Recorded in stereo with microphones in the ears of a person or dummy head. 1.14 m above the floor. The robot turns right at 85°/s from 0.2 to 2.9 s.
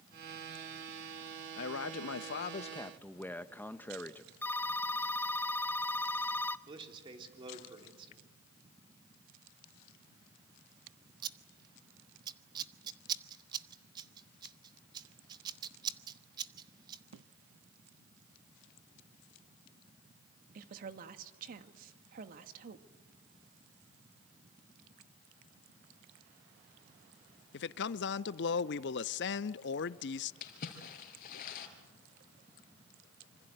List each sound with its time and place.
1.6 s a man speaking: 55° left, 1.0 m; by 4.3 s 165° left, 1.0 m
4.4 s a phone ringing: 10° left (ahead or behind), 0.7 m
6.7 s a man speaking: 25° right (ahead or behind), 4 m
11.2 s scissors: 25° right (ahead or behind), 1.0 m
17.1 s an explosion: 75° right (ahead or behind), 0.9 m
20.6 s a woman speaking: 50° right (ahead or behind), 1.6 m
27.5 s a man speaking: 55° left (ahead or behind), 0.7 m
30.4 s a splash: 45° left (ahead or behind), 3.5 m